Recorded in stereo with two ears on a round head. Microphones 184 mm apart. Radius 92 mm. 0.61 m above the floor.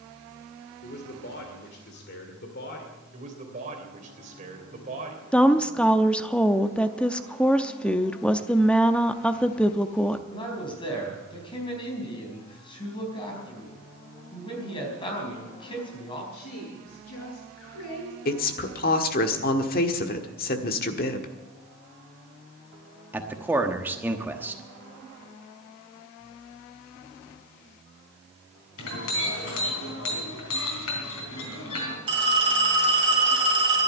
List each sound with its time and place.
0.8 s a man speaking: 55° left (ahead or behind), 2 m
3.1 s a man speaking: 40° right (ahead or behind), 3 m
5.3 s a woman speaking: 5° left (ahead or behind), 0.6 m
10.3 s a man speaking: 25° left (ahead or behind), 4.5 m
16.3 s a woman speaking: 80° left, 7 m
18.2 s a woman speaking: 45° left (ahead or behind), 1.4 m
23.1 s a man speaking: 10° right (ahead or behind), 1.1 m
28.8 s a clink: 75° left (ahead or behind), 3.5 m
32.1 s a phone ringing: 25° right (ahead or behind), 3.5 m